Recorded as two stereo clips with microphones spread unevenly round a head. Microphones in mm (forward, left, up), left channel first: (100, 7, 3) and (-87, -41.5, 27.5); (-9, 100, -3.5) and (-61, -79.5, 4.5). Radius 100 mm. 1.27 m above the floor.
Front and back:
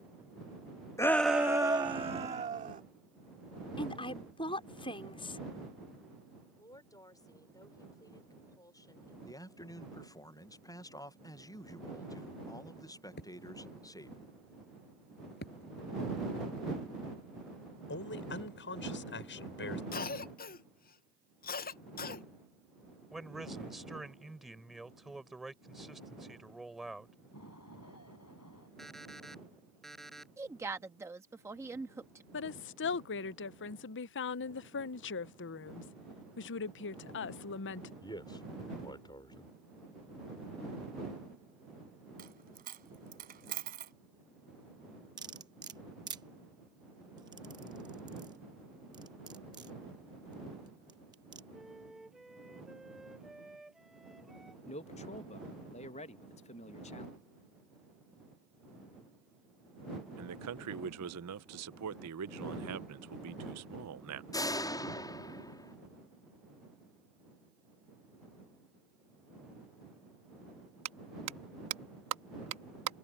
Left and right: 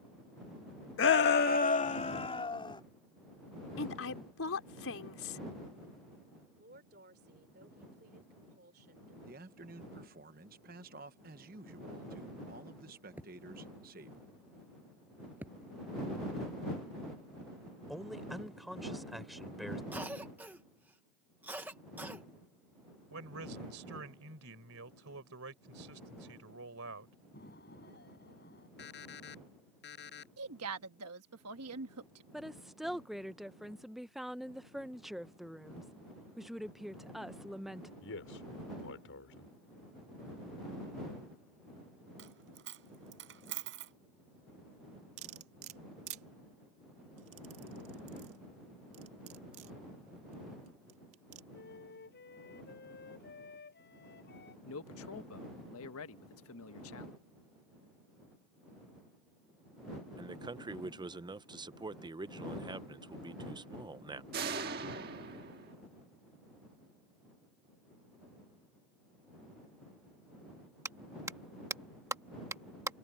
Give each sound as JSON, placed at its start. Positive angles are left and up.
{"t": 1.0, "sound": "a shout", "azimuth_deg": 90}
{"t": 3.8, "sound": "a woman speaking", "azimuth_deg": 80}
{"t": 6.6, "sound": "a woman speaking", "azimuth_deg": -60}
{"t": 9.2, "sound": "a man speaking", "azimuth_deg": -55}
{"t": 13.2, "sound": "hammering", "azimuth_deg": -25}
{"t": 17.9, "sound": "a man speaking", "azimuth_deg": -15}
{"t": 19.9, "sound": "a cough", "azimuth_deg": -25}
{"t": 23.1, "sound": "a man speaking", "azimuth_deg": -75}
{"t": 27.3, "sound": "an explosion", "azimuth_deg": 25}
{"t": 28.8, "sound": "an alarm clock", "azimuth_deg": 105}
{"t": 30.4, "sound": "a woman speaking", "azimuth_deg": -90}
{"t": 32.3, "sound": "a woman speaking", "azimuth_deg": -20}
{"t": 38.0, "sound": "a man speaking", "azimuth_deg": 85}
{"t": 42.2, "sound": "a dropped coin", "azimuth_deg": -120}
{"t": 45.2, "sound": "cutlery clinking", "azimuth_deg": -95}
{"t": 51.5, "sound": "a flute", "azimuth_deg": 105}
{"t": 54.6, "sound": "a man speaking", "azimuth_deg": 75}
{"t": 60.2, "sound": "a man speaking", "azimuth_deg": -175}
{"t": 64.3, "sound": "a door slam", "azimuth_deg": -60}
{"t": 70.8, "sound": "a clap", "azimuth_deg": 180}